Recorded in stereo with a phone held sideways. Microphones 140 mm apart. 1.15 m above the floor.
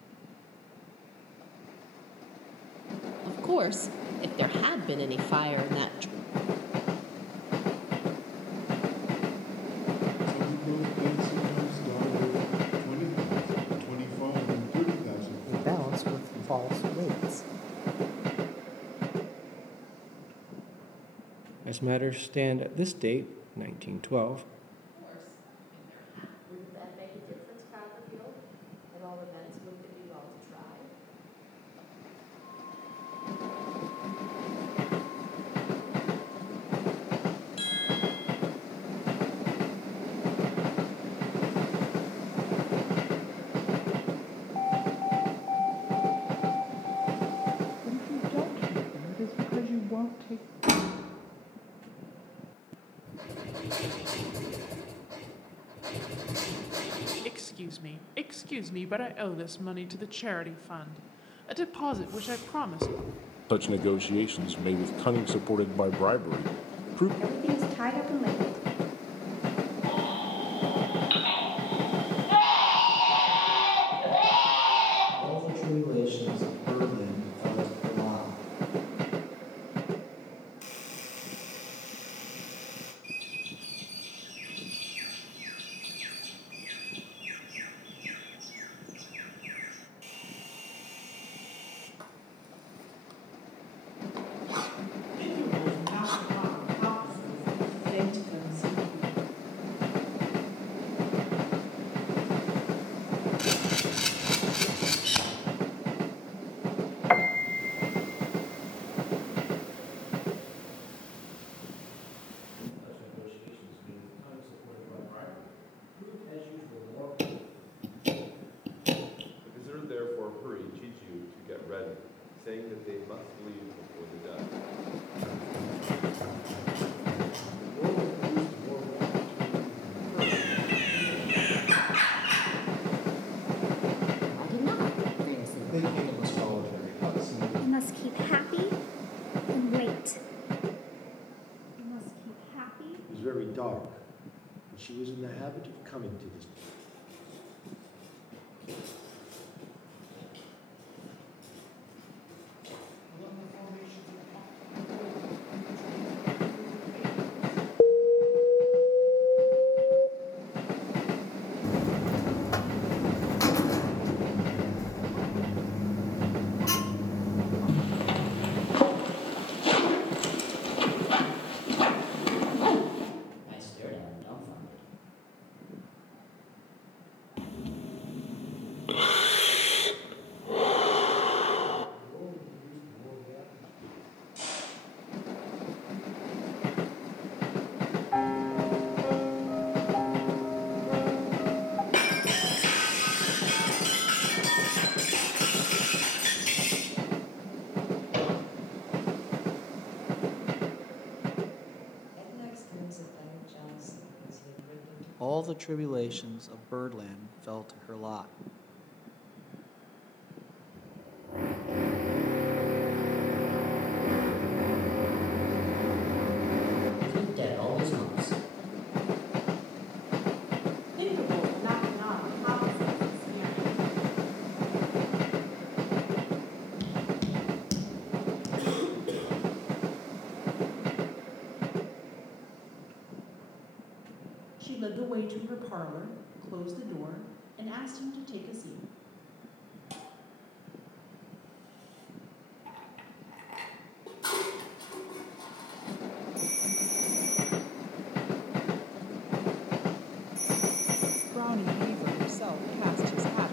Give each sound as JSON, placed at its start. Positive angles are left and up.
{"t": 3.2, "sound": "a woman speaking", "side_deg": -45, "distance_m": 0.6}
{"t": 10.3, "sound": "a man speaking", "side_deg": 75, "distance_m": 2.0}
{"t": 15.5, "sound": "a man speaking", "side_deg": -25, "distance_m": 1.0}
{"t": 21.7, "sound": "a man speaking", "side_deg": -70, "distance_m": 0.6}
{"t": 24.7, "sound": "a woman speaking", "side_deg": 80, "distance_m": 8.0}
{"t": 26.5, "sound": "a woman speaking", "side_deg": -15, "distance_m": 4.5}
{"t": 32.4, "sound": "a flute", "side_deg": 80, "distance_m": 7.5}
{"t": 37.6, "sound": "a chime", "side_deg": 45, "distance_m": 6.5}
{"t": 44.5, "sound": "an alarm", "side_deg": 40, "distance_m": 1.7}
{"t": 47.9, "sound": "a woman speaking", "side_deg": 10, "distance_m": 0.9}
{"t": 50.6, "sound": "a door slam", "side_deg": -65, "distance_m": 1.7}
{"t": 53.0, "sound": "breathing", "side_deg": -25, "distance_m": 7.0}
{"t": 57.2, "sound": "a woman speaking", "side_deg": 5, "distance_m": 0.8}
{"t": 61.9, "sound": "footsteps", "side_deg": -25, "distance_m": 3.0}
{"t": 63.5, "sound": "a man speaking", "side_deg": 45, "distance_m": 0.5}
{"t": 67.2, "sound": "a woman speaking", "side_deg": -5, "distance_m": 3.5}
{"t": 69.9, "sound": "a baby crying", "side_deg": 80, "distance_m": 7.0}
{"t": 75.2, "sound": "a man speaking", "side_deg": 80, "distance_m": 6.5}
{"t": 80.6, "sound": "a buzzer", "side_deg": 65, "distance_m": 2.0}
{"t": 83.0, "sound": "a bird", "side_deg": -65, "distance_m": 1.1}
{"t": 90.0, "sound": "a hair dryer", "side_deg": -60, "distance_m": 1.7}
{"t": 92.0, "sound": "writing", "side_deg": -30, "distance_m": 1.6}
{"t": 95.2, "sound": "a woman speaking", "side_deg": 80, "distance_m": 8.0}
{"t": 97.7, "sound": "a woman speaking", "side_deg": -65, "distance_m": 3.5}
{"t": 103.4, "sound": "a camera shutter", "side_deg": 5, "distance_m": 3.5}
{"t": 107.1, "sound": "a piano", "side_deg": 10, "distance_m": 1.0}
{"t": 112.8, "sound": "a man speaking", "side_deg": 60, "distance_m": 9.5}
{"t": 117.2, "sound": "ticking", "side_deg": -65, "distance_m": 1.3}
{"t": 119.5, "sound": "a man speaking", "side_deg": -10, "distance_m": 3.5}
{"t": 125.2, "sound": "chopping", "side_deg": -70, "distance_m": 3.5}
{"t": 127.7, "sound": "a man speaking", "side_deg": 45, "distance_m": 4.5}
{"t": 130.2, "sound": "a bird", "side_deg": 60, "distance_m": 3.5}
{"t": 134.2, "sound": "a woman speaking", "side_deg": 30, "distance_m": 2.0}
{"t": 135.7, "sound": "a man speaking", "side_deg": -70, "distance_m": 1.9}
{"t": 137.6, "sound": "a woman speaking", "side_deg": 80, "distance_m": 0.9}
{"t": 141.8, "sound": "a woman speaking", "side_deg": -65, "distance_m": 1.1}
{"t": 143.1, "sound": "a man speaking", "side_deg": 5, "distance_m": 3.0}
{"t": 146.6, "sound": "a drawer", "side_deg": 85, "distance_m": 8.0}
{"t": 153.1, "sound": "a man speaking", "side_deg": 55, "distance_m": 7.0}
{"t": 157.8, "sound": "an alarm", "side_deg": 65, "distance_m": 0.6}
{"t": 161.6, "sound": "a buzzer", "side_deg": 25, "distance_m": 0.9}
{"t": 167.7, "sound": "a zipper", "side_deg": 45, "distance_m": 2.0}
{"t": 173.5, "sound": "a man speaking", "side_deg": 65, "distance_m": 5.0}
{"t": 177.4, "sound": "breathing", "side_deg": 50, "distance_m": 0.7}
{"t": 182.0, "sound": "a man speaking", "side_deg": 85, "distance_m": 6.5}
{"t": 183.8, "sound": "a crack", "side_deg": 65, "distance_m": 9.5}
{"t": 188.1, "sound": "a piano", "side_deg": 5, "distance_m": 1.0}
{"t": 191.9, "sound": "breaking glass", "side_deg": 70, "distance_m": 1.8}
{"t": 198.1, "sound": "a microwave", "side_deg": -85, "distance_m": 4.5}
{"t": 202.2, "sound": "a woman speaking", "side_deg": 55, "distance_m": 4.5}
{"t": 205.2, "sound": "a man speaking", "side_deg": -5, "distance_m": 0.6}
{"t": 210.8, "sound": "a drill", "side_deg": -80, "distance_m": 2.0}
{"t": 217.0, "sound": "a man speaking", "side_deg": -40, "distance_m": 5.5}
{"t": 221.0, "sound": "a woman speaking", "side_deg": -30, "distance_m": 4.5}
{"t": 226.8, "sound": "tapping", "side_deg": 20, "distance_m": 2.0}
{"t": 228.6, "sound": "a cough", "side_deg": -80, "distance_m": 4.5}
{"t": 234.6, "sound": "a woman speaking", "side_deg": -30, "distance_m": 3.5}
{"t": 239.9, "sound": "a thud", "side_deg": -60, "distance_m": 3.0}
{"t": 242.7, "sound": "a clink", "side_deg": -60, "distance_m": 3.0}
{"t": 244.1, "sound": "dishes clattering", "side_deg": 30, "distance_m": 2.0}
{"t": 246.4, "sound": "a doorbell", "side_deg": -55, "distance_m": 2.0}
{"t": 251.3, "sound": "a woman speaking", "side_deg": -45, "distance_m": 0.8}